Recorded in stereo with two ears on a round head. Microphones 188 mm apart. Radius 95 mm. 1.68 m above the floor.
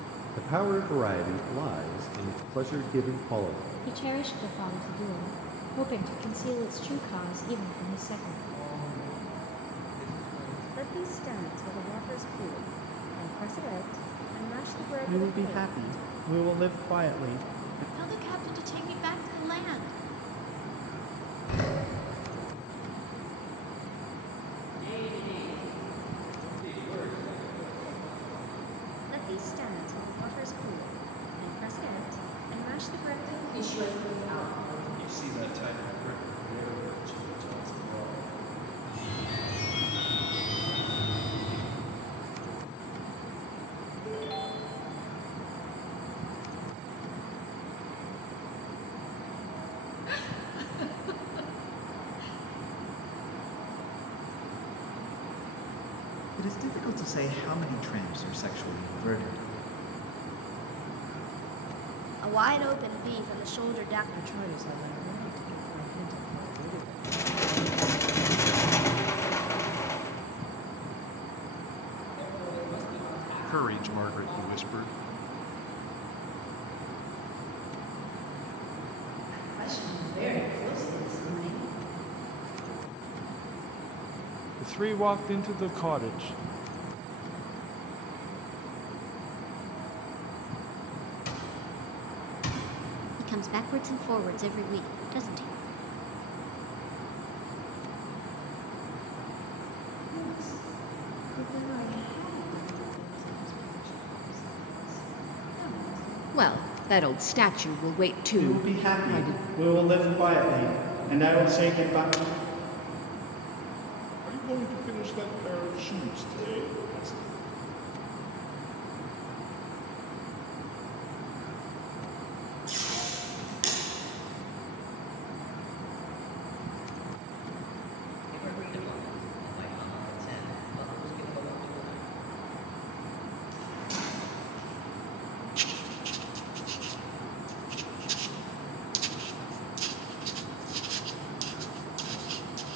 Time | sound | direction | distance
0.4 | a man speaking | 15° right (ahead or behind) | 0.9 m
3.9 | a woman speaking | 25° left (ahead or behind) | 0.8 m
8.5 | a woman speaking | 15° left (ahead or behind) | 1.9 m
10.8 | a woman speaking | 10° left (ahead or behind) | 1.1 m
15.1 | a man speaking | 60° right (ahead or behind) | 0.5 m
17.9 | a woman speaking | 85° right | 1.4 m
21.5 | a door slam | 75° left (ahead or behind) | 3.5 m
24.8 | a woman speaking | 40° left (ahead or behind) | 4.5 m
26.6 | a man speaking | 10° left (ahead or behind) | 4 m
29.1 | a woman speaking | 70° right (ahead or behind) | 1.5 m
33.3 | a woman speaking | 20° right (ahead or behind) | 6.5 m
35.0 | a man speaking | 35° right (ahead or behind) | 4 m
38.9 | a phone ringing | 35° left (ahead or behind) | 2.5 m
44.0 | a ringtone | centre (ahead or behind) | 3.5 m
50.1 | a giggle | 50° left (ahead or behind) | 1.5 m
56.4 | a man speaking | 65° left (ahead or behind) | 1.9 m
62.2 | a woman speaking | 70° right (ahead or behind) | 0.8 m
64.1 | a woman speaking | 40° right (ahead or behind) | 1.8 m
67.0 | dishes clattering | 15° left (ahead or behind) | 0.6 m
72.2 | a man speaking | 30° left (ahead or behind) | 4.5 m
73.5 | a man speaking | 80° left | 0.6 m
79.3 | a woman speaking | 45° right (ahead or behind) | 7 m
84.6 | a man speaking | 5° right (ahead or behind) | 0.6 m
91.2 | an alarm clock | 45° left (ahead or behind) | 3.5 m
93.2 | a woman speaking | 75° right (ahead or behind) | 0.8 m
100.1 | a woman speaking | 70° left (ahead or behind) | 3 m
106.3 | a woman speaking | 45° left (ahead or behind) | 0.5 m
108.4 | a man speaking | 30° right (ahead or behind) | 3.5 m
112.1 | a ringtone | 50° left (ahead or behind) | 1.1 m
114.2 | a man speaking | centre (ahead or behind) | 2.5 m
116.4 | a cowbell | 10° right (ahead or behind) | 4 m
122.7 | tape being pulled | 40° right (ahead or behind) | 8 m
128.3 | a man speaking | 35° left (ahead or behind) | 6.5 m
133.5 | a bell | 30° right (ahead or behind) | 9.5 m
135.6 | writing | 60° right (ahead or behind) | 0.8 m